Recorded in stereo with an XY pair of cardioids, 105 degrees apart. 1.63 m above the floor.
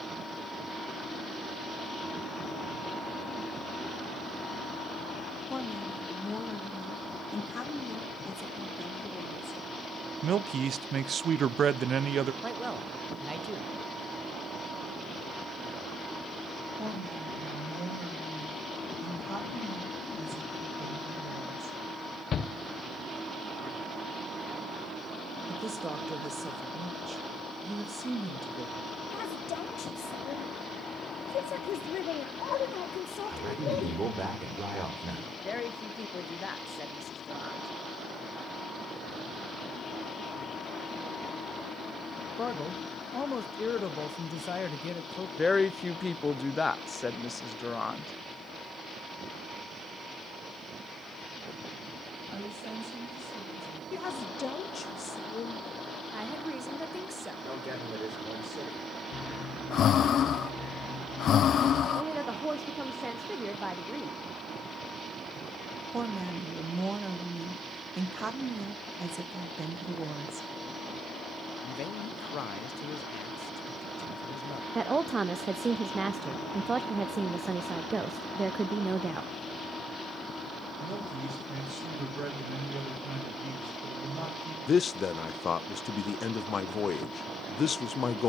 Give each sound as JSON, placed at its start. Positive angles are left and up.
{"t": 5.5, "sound": "a woman speaking", "azimuth_deg": 20, "distance_m": 3.5}
{"t": 10.2, "sound": "a man speaking", "azimuth_deg": -55, "distance_m": 0.6}
{"t": 12.4, "sound": "a man speaking", "azimuth_deg": -25, "distance_m": 1.0}
{"t": 16.8, "sound": "a woman speaking", "azimuth_deg": -45, "distance_m": 9.0}
{"t": 22.3, "sound": "a shout", "azimuth_deg": 55, "distance_m": 1.1}
{"t": 25.5, "sound": "a woman speaking", "azimuth_deg": -25, "distance_m": 2.5}
{"t": 29.1, "sound": "a woman speaking", "azimuth_deg": 70, "distance_m": 3.0}
{"t": 33.3, "sound": "a man speaking", "azimuth_deg": -40, "distance_m": 4.5}
{"t": 35.4, "sound": "a woman speaking", "azimuth_deg": 35, "distance_m": 1.7}
{"t": 42.4, "sound": "a man speaking", "azimuth_deg": 40, "distance_m": 0.9}
{"t": 45.4, "sound": "a woman speaking", "azimuth_deg": 25, "distance_m": 0.8}
{"t": 52.3, "sound": "a woman speaking", "azimuth_deg": -50, "distance_m": 10.0}
{"t": 53.9, "sound": "a woman speaking", "azimuth_deg": 35, "distance_m": 3.0}
{"t": 56.1, "sound": "a woman speaking", "azimuth_deg": -15, "distance_m": 1.8}
{"t": 57.4, "sound": "a man speaking", "azimuth_deg": -35, "distance_m": 7.5}
{"t": 59.1, "sound": "breathing", "azimuth_deg": 60, "distance_m": 0.7}
{"t": 62.0, "sound": "a woman speaking", "azimuth_deg": -15, "distance_m": 1.3}
{"t": 65.9, "sound": "a woman speaking", "azimuth_deg": -30, "distance_m": 1.6}
{"t": 71.6, "sound": "a man speaking", "azimuth_deg": 65, "distance_m": 1.1}
{"t": 74.8, "sound": "a woman speaking", "azimuth_deg": -30, "distance_m": 0.5}
{"t": 80.8, "sound": "a man speaking", "azimuth_deg": -45, "distance_m": 9.5}
{"t": 84.7, "sound": "a man speaking", "azimuth_deg": 40, "distance_m": 0.6}